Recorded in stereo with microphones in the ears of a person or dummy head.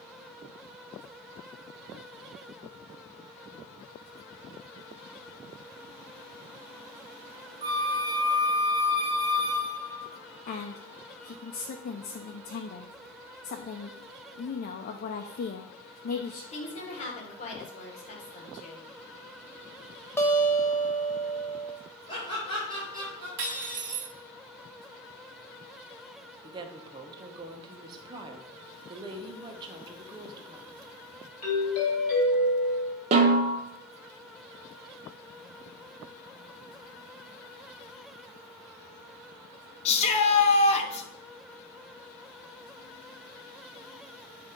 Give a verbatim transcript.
And if you can slip in something tender, something you know of what I feel, maybe things never happen quite as one expects them to. Then we closed and going to Miss Pryor, the lady who had charge of the girls' department. Shit!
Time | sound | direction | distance
7.6 | a flute | 25° right (ahead or behind) | 1.2 m
10.5 | a woman speaking | 40° left (ahead or behind) | 0.5 m
16.5 | a woman speaking | 45° left (ahead or behind) | 2 m
20.2 | a guitar | 5° left (ahead or behind) | 0.5 m
22.1 | laughter | 35° left (ahead or behind) | 2.5 m
23.4 | cutlery clinking | 60° right (ahead or behind) | 1.7 m
26.4 | a woman speaking | 25° right (ahead or behind) | 1.1 m
31.4 | a doorbell | 40° left (ahead or behind) | 3.5 m
33.1 | a snare drum | 35° right (ahead or behind) | 0.8 m
39.9 | a shout | 40° left (ahead or behind) | 1.1 m